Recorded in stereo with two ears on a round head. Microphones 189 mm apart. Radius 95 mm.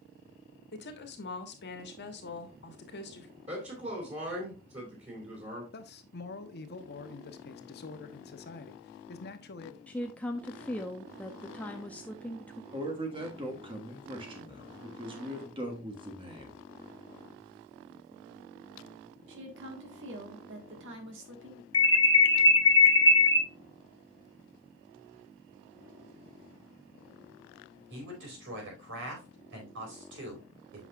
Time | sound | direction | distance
0.7 | a woman speaking | 55° left (ahead or behind) | 1.5 m
3.5 | a man speaking | 35° right (ahead or behind) | 3 m
5.7 | a man speaking | 50° left (ahead or behind) | 0.9 m
9.9 | a woman speaking | 5° left (ahead or behind) | 0.5 m
12.7 | a man speaking | 25° right (ahead or behind) | 1.4 m
19.3 | a woman speaking | 60° right (ahead or behind) | 1.6 m
21.7 | an alarm | 20° left (ahead or behind) | 0.7 m
27.9 | a man speaking | 60° right (ahead or behind) | 4 m